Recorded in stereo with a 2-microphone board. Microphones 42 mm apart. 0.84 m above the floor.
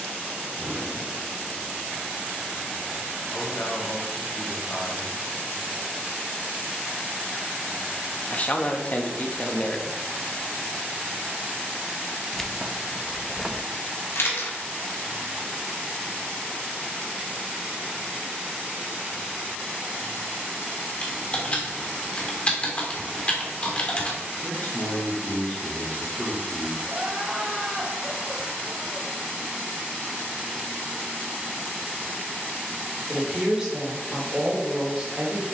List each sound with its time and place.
0.6 s an explosion: 80° right, 2 m
3.3 s a man speaking: 65° left (ahead or behind), 2.0 m
8.3 s a man speaking: 35° left (ahead or behind), 1.0 m
12.3 s keys jangling: 5° left (ahead or behind), 0.5 m
14.2 s a camera shutter: 75° left (ahead or behind), 1.5 m
21.0 s typing on a keyboard: 25° left (ahead or behind), 1.3 m
24.4 s a man speaking: 45° left (ahead or behind), 1.7 m
26.9 s crying: 5° right (ahead or behind), 3.5 m
33.1 s a woman speaking: 15° right (ahead or behind), 2 m